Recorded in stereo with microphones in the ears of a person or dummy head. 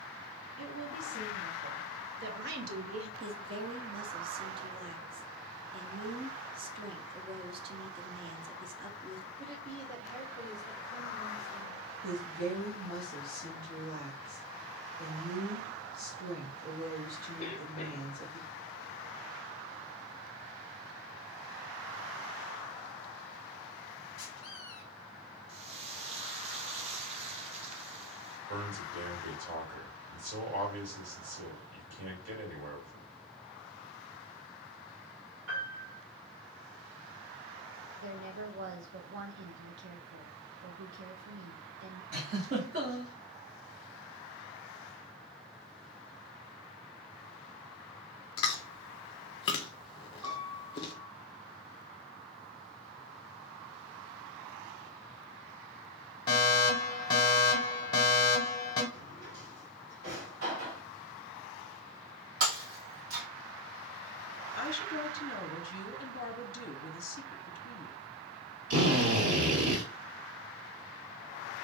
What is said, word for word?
It will be seen, therefore, that my duty... His very muscles seemed to relax. A new strength arose to meet the demands of his uplift. Could it be that Hercules had come amongst them? His very muscles seemed to relax. A new strength arose to meet the demands of his... Vern's a damn good talker, and so obviously sincere, you can't get anywhere with him. There never was but one him I cared for, or who cared for me, and... I should like to know what you and Barbara do with a secret between you.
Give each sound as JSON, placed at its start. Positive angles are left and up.
{"t": 0.6, "sound": "a woman speaking", "side_deg": -75, "distance_m": 1.7}
{"t": 3.2, "sound": "a woman speaking", "side_deg": -25, "distance_m": 0.7}
{"t": 9.3, "sound": "a woman speaking", "side_deg": -40, "distance_m": 1.4}
{"t": 12.0, "sound": "a woman speaking", "side_deg": -50, "distance_m": 1.2}
{"t": 17.4, "sound": "a cough", "side_deg": 35, "distance_m": 0.7}
{"t": 24.2, "sound": "a squeak", "side_deg": 15, "distance_m": 0.6}
{"t": 25.5, "sound": "frying", "side_deg": -35, "distance_m": 0.6}
{"t": 28.5, "sound": "a man speaking", "side_deg": -65, "distance_m": 2.5}
{"t": 35.5, "sound": "a piano", "side_deg": -85, "distance_m": 2.0}
{"t": 38.0, "sound": "a woman speaking", "side_deg": -60, "distance_m": 0.7}
{"t": 42.1, "sound": "a giggle", "side_deg": -45, "distance_m": 1.0}
{"t": 48.4, "sound": "chewing", "side_deg": 25, "distance_m": 0.5}
{"t": 50.2, "sound": "a piano", "side_deg": -80, "distance_m": 1.7}
{"t": 56.3, "sound": "a fire alarm", "side_deg": 25, "distance_m": 0.9}
{"t": 58.9, "sound": "a drawer", "side_deg": -60, "distance_m": 2.5}
{"t": 62.4, "sound": "breaking glass", "side_deg": -50, "distance_m": 2.0}
{"t": 64.5, "sound": "a woman speaking", "side_deg": 45, "distance_m": 0.7}
{"t": 68.7, "sound": "a drill", "side_deg": -55, "distance_m": 2.5}